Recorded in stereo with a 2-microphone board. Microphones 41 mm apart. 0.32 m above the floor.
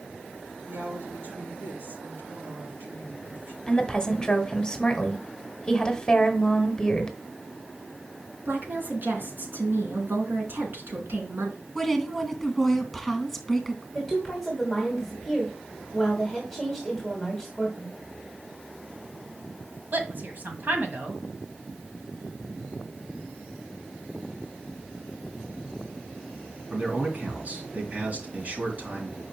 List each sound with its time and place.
0.7 s a woman speaking: 70° right (ahead or behind), 4 m
3.7 s a woman speaking: 20° left (ahead or behind), 1.3 m
8.4 s a woman speaking: 60° right (ahead or behind), 3 m
11.8 s a woman speaking: centre (ahead or behind), 2.5 m
13.9 s a woman speaking: 5° right (ahead or behind), 2 m
19.9 s a woman speaking: 50° right (ahead or behind), 1.8 m
26.7 s a man speaking: 40° right (ahead or behind), 3 m